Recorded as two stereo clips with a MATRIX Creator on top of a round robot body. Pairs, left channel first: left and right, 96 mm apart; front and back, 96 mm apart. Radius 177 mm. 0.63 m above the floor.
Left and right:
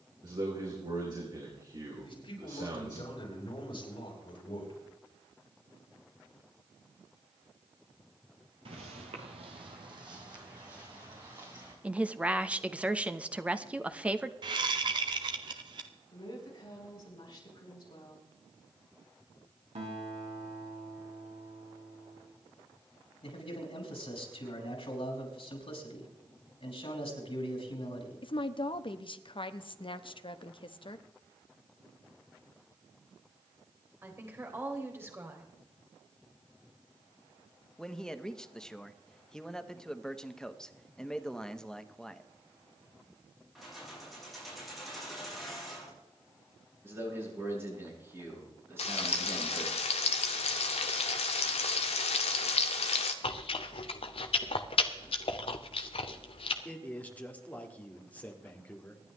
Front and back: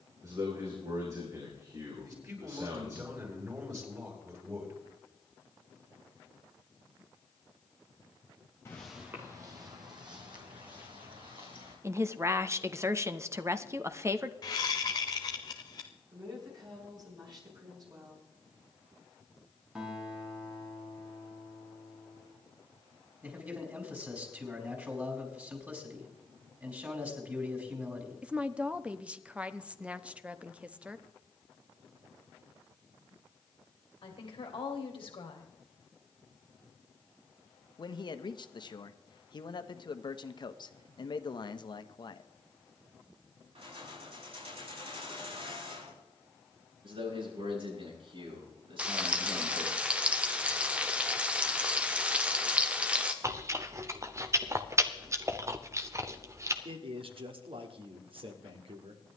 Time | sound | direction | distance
0.2 | a man speaking | 130° right | 3.5 m
2.0 | a man speaking | 125° left | 7.5 m
8.7 | footsteps | 65° right | 0.8 m
11.8 | a woman speaking | 155° right | 1.1 m
14.4 | a whoosh | 50° right | 0.6 m
16.1 | a woman speaking | 140° left | 7.5 m
19.8 | a guitar | 100° right | 4 m
23.2 | a man speaking | 110° left | 5.5 m
28.2 | a woman speaking | 105° left | 1.0 m
34.0 | a woman speaking | 25° right | 2.5 m
37.8 | a man speaking | 10° left | 1.3 m
43.5 | keys jangling | straight behind | 6.5 m
46.8 | a man speaking | 155° right | 8.5 m
48.8 | frying | 100° left | 0.6 m
53.2 | chewing | 120° left | 0.7 m
56.6 | a man speaking | 165° left | 2 m